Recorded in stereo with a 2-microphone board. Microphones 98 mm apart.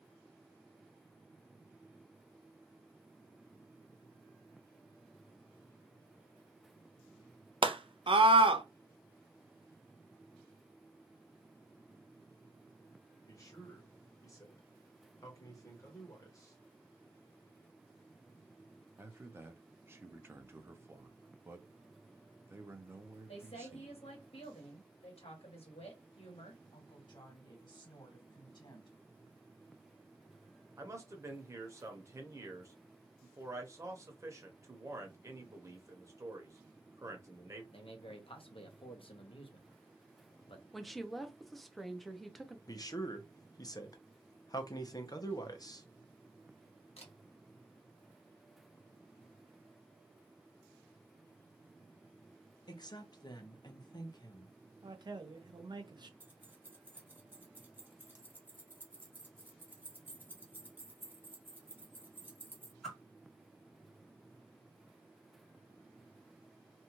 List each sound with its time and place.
7.6 s a scream: 60° right (ahead or behind), 0.5 m
13.3 s a man speaking: 30° left (ahead or behind), 1.0 m
19.0 s a man speaking: 25° right (ahead or behind), 0.6 m
23.3 s a woman speaking: 80° left, 1.2 m
26.7 s a woman speaking: 55° left (ahead or behind), 1.4 m
30.8 s a man speaking: 30° right (ahead or behind), 0.8 m
37.7 s a man speaking: 65° left (ahead or behind), 0.8 m
40.7 s a woman speaking: centre (ahead or behind), 0.5 m
42.7 s a man speaking: 40° left (ahead or behind), 0.6 m
47.0 s a camera shutter: 85° left, 1.0 m
52.7 s a woman speaking: 45° left (ahead or behind), 0.6 m
54.8 s a man speaking: 45° right (ahead or behind), 0.6 m
56.2 s keys jangling: 20° right (ahead or behind), 0.7 m
62.8 s a whoosh: 5° left (ahead or behind), 1.3 m